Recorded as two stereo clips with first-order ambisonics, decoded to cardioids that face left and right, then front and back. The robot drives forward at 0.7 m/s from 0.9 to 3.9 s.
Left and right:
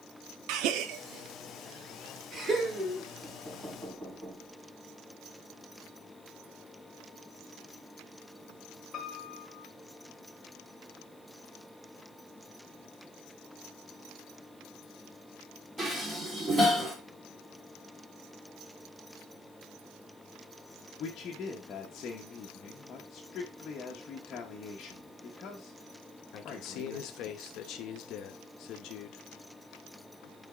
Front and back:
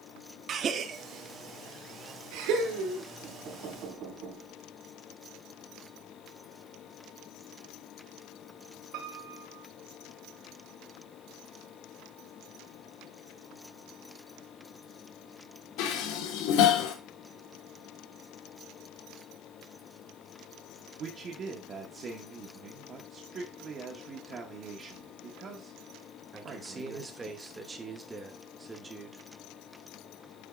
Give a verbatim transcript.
Which he did that same evening, but strictly as retaliation, because... I can see in his face that she is dead, said Jude.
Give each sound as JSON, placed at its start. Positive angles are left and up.
{"t": 0.5, "sound": "a gasp", "azimuth_deg": -120, "distance_m": 0.6}
{"t": 3.2, "sound": "knocking", "azimuth_deg": -150, "distance_m": 3.0}
{"t": 8.9, "sound": "a piano", "azimuth_deg": 155, "distance_m": 1.7}
{"t": 15.8, "sound": "dishes clattering", "azimuth_deg": -15, "distance_m": 1.5}
{"t": 21.0, "sound": "a man speaking", "azimuth_deg": 135, "distance_m": 1.0}
{"t": 26.3, "sound": "a man speaking", "azimuth_deg": 110, "distance_m": 0.9}